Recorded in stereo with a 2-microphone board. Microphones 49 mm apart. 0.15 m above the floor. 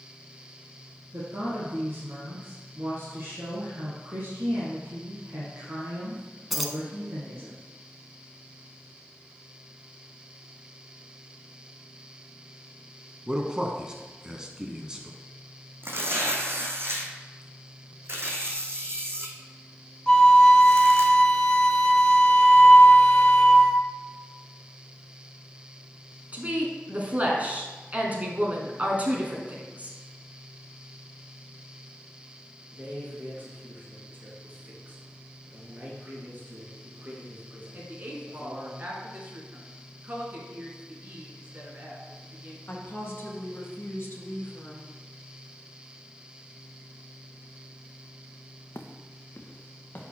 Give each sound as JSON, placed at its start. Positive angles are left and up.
{"t": 1.1, "sound": "a woman speaking", "side_deg": -45, "distance_m": 2.0}
{"t": 6.5, "sound": "keys jangling", "side_deg": 0, "distance_m": 0.8}
{"t": 13.3, "sound": "a man speaking", "side_deg": -15, "distance_m": 1.0}
{"t": 15.8, "sound": "tearing paper", "side_deg": -50, "distance_m": 1.3}
{"t": 20.1, "sound": "a flute", "side_deg": 20, "distance_m": 0.6}
{"t": 26.3, "sound": "a woman speaking", "side_deg": -30, "distance_m": 1.5}
{"t": 32.7, "sound": "a man speaking", "side_deg": -40, "distance_m": 3.0}
{"t": 37.7, "sound": "a woman speaking", "side_deg": -30, "distance_m": 1.9}
{"t": 42.7, "sound": "a woman speaking", "side_deg": 45, "distance_m": 1.9}
{"t": 48.8, "sound": "footsteps", "side_deg": 70, "distance_m": 1.1}